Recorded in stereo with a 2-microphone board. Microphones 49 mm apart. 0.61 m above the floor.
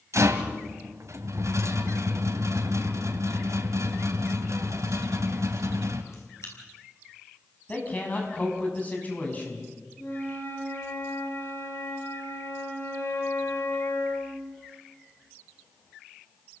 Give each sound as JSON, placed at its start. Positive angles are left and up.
{"t": 0.1, "sound": "a rattle", "side_deg": -75, "distance_m": 1.9}
{"t": 6.1, "sound": "a camera shutter", "side_deg": 70, "distance_m": 6.0}
{"t": 7.7, "sound": "a man speaking", "side_deg": 35, "distance_m": 5.5}
{"t": 10.0, "sound": "a flute", "side_deg": 45, "distance_m": 7.5}